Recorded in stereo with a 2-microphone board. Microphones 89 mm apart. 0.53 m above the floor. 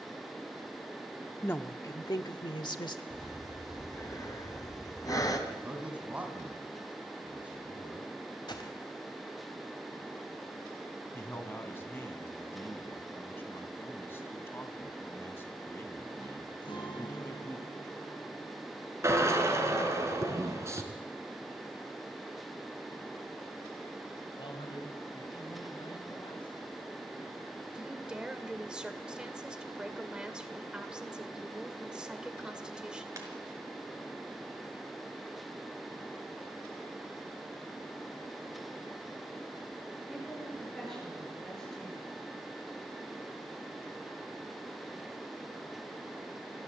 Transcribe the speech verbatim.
Não, eu não tenho que conhecer, mas... He held out his hand and knew how much my friends were talking to the master creator. And what if we... Do you dare under these circumstances to break a lance for the absence of evil in its psychic constitution? Give him a professional best chance.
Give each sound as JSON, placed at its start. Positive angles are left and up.
{"t": 1.4, "sound": "a woman speaking", "side_deg": 20, "distance_m": 0.8}
{"t": 3.1, "sound": "breathing", "side_deg": 45, "distance_m": 3.5}
{"t": 5.5, "sound": "a man speaking", "side_deg": -15, "distance_m": 4.5}
{"t": 8.5, "sound": "a gunshot", "side_deg": 55, "distance_m": 3.5}
{"t": 11.1, "sound": "a man speaking", "side_deg": 25, "distance_m": 3.0}
{"t": 16.6, "sound": "a guitar", "side_deg": 65, "distance_m": 7.5}
{"t": 19.0, "sound": "a drill", "side_deg": -35, "distance_m": 2.5}
{"t": 24.4, "sound": "a man speaking", "side_deg": 70, "distance_m": 3.5}
{"t": 27.7, "sound": "a woman speaking", "side_deg": -10, "distance_m": 2.5}
{"t": 33.2, "sound": "a ringtone", "side_deg": -35, "distance_m": 5.0}
{"t": 40.1, "sound": "a woman speaking", "side_deg": 5, "distance_m": 9.0}